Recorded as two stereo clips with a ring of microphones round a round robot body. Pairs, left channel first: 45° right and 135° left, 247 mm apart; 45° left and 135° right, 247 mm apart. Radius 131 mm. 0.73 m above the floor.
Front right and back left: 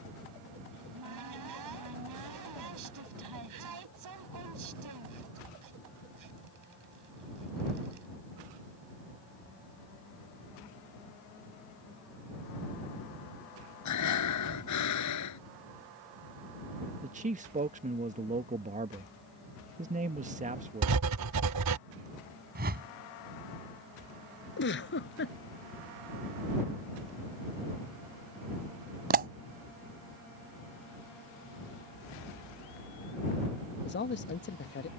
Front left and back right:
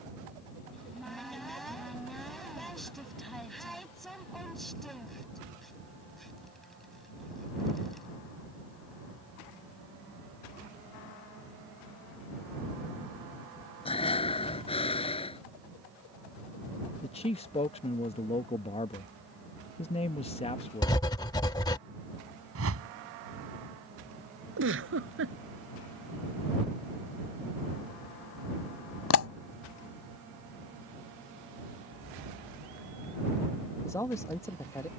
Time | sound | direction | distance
0.7 | a cupboard door | 135° left | ?
13.8 | breathing | 25° right | ?
17.0 | a man speaking | 95° left | ?
20.8 | writing | 120° left | ?
22.6 | a whoosh | 170° right | ?
24.6 | a giggle | 95° right | ?
29.1 | a pop | 80° left | ?
33.9 | a man speaking | 30° right | ?